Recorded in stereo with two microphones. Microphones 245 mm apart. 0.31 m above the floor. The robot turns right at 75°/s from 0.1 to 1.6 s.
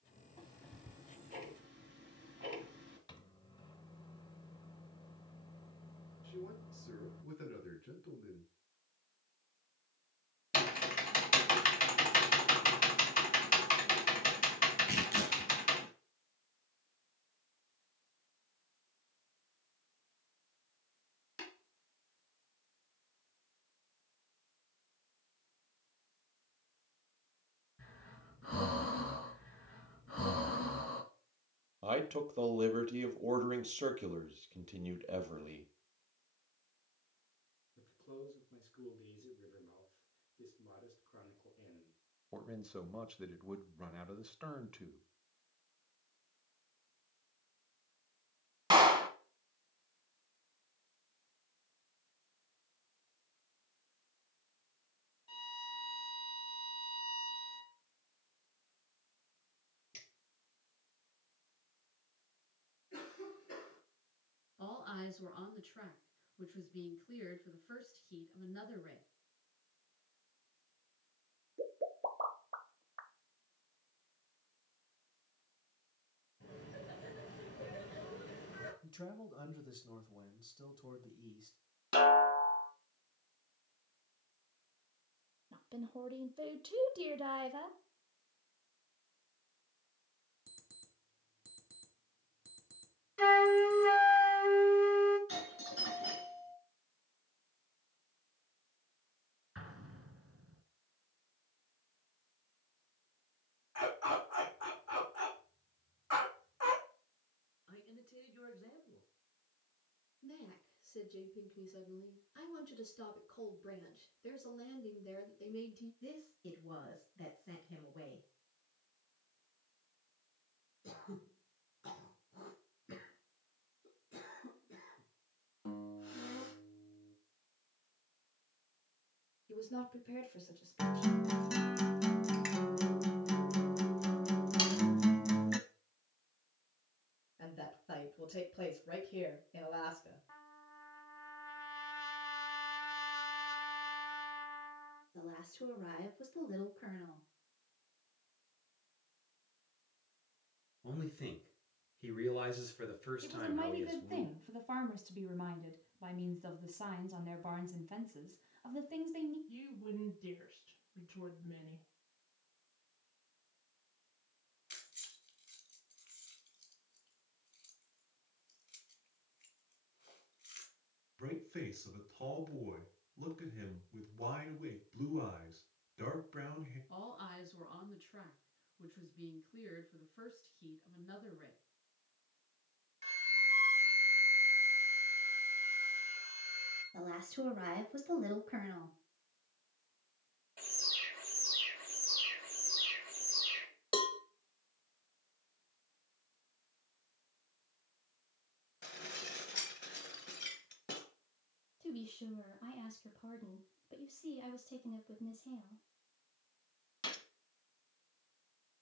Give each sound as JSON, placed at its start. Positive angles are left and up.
{"t": 0.4, "sound": "ticking", "side_deg": 25, "distance_m": 1.9}
{"t": 3.1, "sound": "a microwave", "side_deg": 20, "distance_m": 0.6}
{"t": 6.2, "sound": "a man speaking", "side_deg": 50, "distance_m": 2.5}
{"t": 10.5, "sound": "typing on a keyboard", "side_deg": 35, "distance_m": 1.8}
{"t": 14.9, "sound": "tearing paper", "side_deg": 45, "distance_m": 2.5}
{"t": 21.4, "sound": "tapping", "side_deg": 75, "distance_m": 3.5}
{"t": 27.8, "sound": "breathing", "side_deg": 65, "distance_m": 3.0}
{"t": 31.8, "sound": "a man speaking", "side_deg": -30, "distance_m": 1.0}
{"t": 37.8, "sound": "a man speaking", "side_deg": 70, "distance_m": 4.0}
{"t": 42.3, "sound": "a man speaking", "side_deg": -5, "distance_m": 0.8}
{"t": 48.7, "sound": "a clap", "side_deg": -20, "distance_m": 1.5}
{"t": 55.3, "sound": "a violin", "side_deg": 20, "distance_m": 1.0}
{"t": 59.9, "sound": "a finger snap", "side_deg": 80, "distance_m": 6.0}
{"t": 62.9, "sound": "a cough", "side_deg": 75, "distance_m": 5.0}
{"t": 64.6, "sound": "a woman speaking", "side_deg": 65, "distance_m": 5.0}
{"t": 71.6, "sound": "a pop", "side_deg": -50, "distance_m": 0.8}
{"t": 76.4, "sound": "laughter", "side_deg": 65, "distance_m": 5.0}
{"t": 78.8, "sound": "a man speaking", "side_deg": 20, "distance_m": 1.8}
{"t": 81.9, "sound": "a snare drum", "side_deg": 55, "distance_m": 3.0}
{"t": 85.5, "sound": "a woman speaking", "side_deg": -20, "distance_m": 0.8}
{"t": 90.5, "sound": "an alarm clock", "side_deg": -55, "distance_m": 1.5}
{"t": 93.2, "sound": "a flute", "side_deg": 5, "distance_m": 1.0}
{"t": 95.3, "sound": "a doorbell", "side_deg": 60, "distance_m": 5.0}
{"t": 99.5, "sound": "an explosion", "side_deg": -75, "distance_m": 1.7}
{"t": 103.8, "sound": "a dog barking", "side_deg": 90, "distance_m": 4.5}
{"t": 107.7, "sound": "a man speaking", "side_deg": 65, "distance_m": 4.0}
{"t": 110.2, "sound": "a woman speaking", "side_deg": 70, "distance_m": 4.0}
{"t": 116.0, "sound": "a woman speaking", "side_deg": 55, "distance_m": 1.9}
{"t": 120.8, "sound": "throat clearing", "side_deg": 50, "distance_m": 3.5}
{"t": 125.7, "sound": "a guitar", "side_deg": 80, "distance_m": 1.7}
{"t": 129.5, "sound": "a woman speaking", "side_deg": 70, "distance_m": 5.0}
{"t": 130.8, "sound": "a guitar", "side_deg": -5, "distance_m": 0.8}
{"t": 134.6, "sound": "sawing", "side_deg": 20, "distance_m": 1.4}
{"t": 137.4, "sound": "a woman speaking", "side_deg": 80, "distance_m": 5.0}
{"t": 140.3, "sound": "a trumpet", "side_deg": 15, "distance_m": 0.8}
{"t": 145.1, "sound": "a woman speaking", "side_deg": 75, "distance_m": 5.5}
{"t": 150.8, "sound": "a man speaking", "side_deg": 40, "distance_m": 2.5}
{"t": 153.2, "sound": "a woman speaking", "side_deg": -30, "distance_m": 1.8}
{"t": 159.5, "sound": "a woman speaking", "side_deg": 65, "distance_m": 4.0}
{"t": 164.7, "sound": "keys jangling", "side_deg": 45, "distance_m": 1.8}
{"t": 171.2, "sound": "a man speaking", "side_deg": -45, "distance_m": 3.0}
{"t": 176.9, "sound": "a woman speaking", "side_deg": 60, "distance_m": 2.5}
{"t": 183.0, "sound": "a flute", "side_deg": -25, "distance_m": 1.6}
{"t": 186.9, "sound": "a woman speaking", "side_deg": -40, "distance_m": 1.9}
{"t": 190.6, "sound": "an alarm", "side_deg": -35, "distance_m": 2.5}
{"t": 193.9, "sound": "a cowbell", "side_deg": 20, "distance_m": 0.7}
{"t": 198.8, "sound": "dishes clattering", "side_deg": 45, "distance_m": 1.3}
{"t": 201.8, "sound": "a woman speaking", "side_deg": 25, "distance_m": 1.4}
{"t": 207.0, "sound": "a gunshot", "side_deg": 20, "distance_m": 1.1}